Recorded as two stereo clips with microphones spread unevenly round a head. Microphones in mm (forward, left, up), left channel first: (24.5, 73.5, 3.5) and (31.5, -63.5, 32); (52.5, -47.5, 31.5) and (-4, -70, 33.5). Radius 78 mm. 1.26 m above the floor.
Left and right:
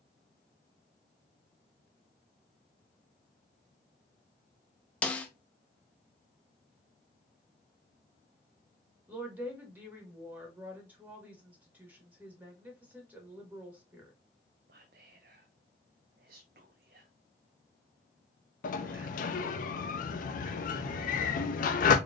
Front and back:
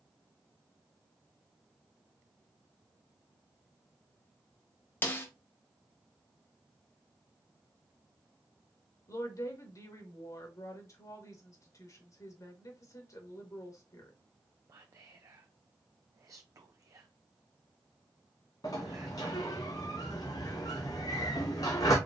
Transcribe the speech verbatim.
Lord David Dirry Moir brought into all these institutions his magnificent and liberal spirit. Manera estudia.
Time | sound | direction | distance
5.0 | a snare drum | straight ahead | 0.7 m
9.1 | a woman speaking | 5° right | 2.0 m
14.7 | whispering | 120° right | 0.6 m
18.6 | a sliding door | 70° left | 0.6 m